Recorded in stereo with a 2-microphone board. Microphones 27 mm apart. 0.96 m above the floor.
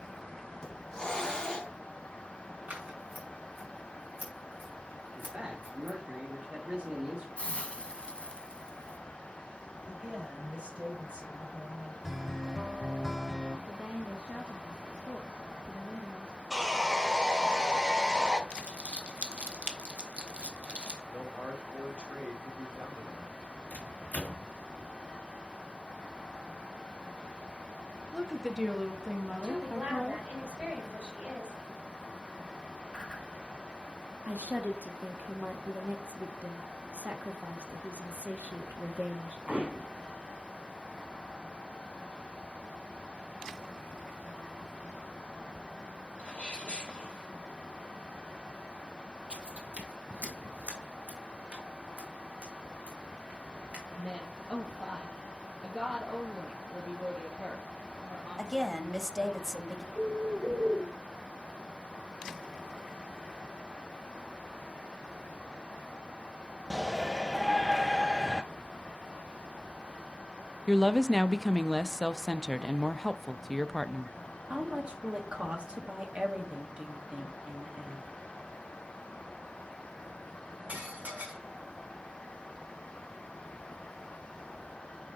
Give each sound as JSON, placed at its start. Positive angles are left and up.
{"t": 0.6, "sound": "a hiss", "side_deg": 25, "distance_m": 2.5}
{"t": 2.7, "sound": "scissors", "side_deg": -85, "distance_m": 5.0}
{"t": 5.2, "sound": "a man speaking", "side_deg": -50, "distance_m": 2.0}
{"t": 7.4, "sound": "a hiss", "side_deg": 40, "distance_m": 1.5}
{"t": 9.9, "sound": "a woman speaking", "side_deg": -60, "distance_m": 5.5}
{"t": 12.0, "sound": "a guitar", "side_deg": -10, "distance_m": 1.2}
{"t": 13.7, "sound": "a woman speaking", "side_deg": -65, "distance_m": 1.2}
{"t": 16.5, "sound": "sawing", "side_deg": -20, "distance_m": 1.5}
{"t": 18.5, "sound": "crumpling", "side_deg": -60, "distance_m": 1.2}
{"t": 21.1, "sound": "a man speaking", "side_deg": -60, "distance_m": 2.0}
{"t": 23.7, "sound": "a microwave", "side_deg": 70, "distance_m": 1.2}
{"t": 28.1, "sound": "a woman speaking", "side_deg": -10, "distance_m": 1.5}
{"t": 29.4, "sound": "a woman speaking", "side_deg": -60, "distance_m": 5.5}
{"t": 32.9, "sound": "a whoosh", "side_deg": 25, "distance_m": 4.0}
{"t": 34.2, "sound": "a woman speaking", "side_deg": -75, "distance_m": 1.2}
{"t": 39.5, "sound": "hammering", "side_deg": -50, "distance_m": 4.5}
{"t": 46.2, "sound": "a sneeze", "side_deg": 40, "distance_m": 3.5}
{"t": 49.3, "sound": "footsteps", "side_deg": -45, "distance_m": 1.3}
{"t": 54.0, "sound": "a woman speaking", "side_deg": -20, "distance_m": 1.2}
{"t": 58.4, "sound": "a woman speaking", "side_deg": -10, "distance_m": 1.3}
{"t": 60.0, "sound": "a bird", "side_deg": -80, "distance_m": 3.5}
{"t": 66.7, "sound": "a shout", "side_deg": 5, "distance_m": 0.7}
{"t": 70.7, "sound": "a woman speaking", "side_deg": 5, "distance_m": 0.5}
{"t": 74.5, "sound": "a woman speaking", "side_deg": -45, "distance_m": 2.0}
{"t": 80.7, "sound": "dishes clattering", "side_deg": -85, "distance_m": 2.5}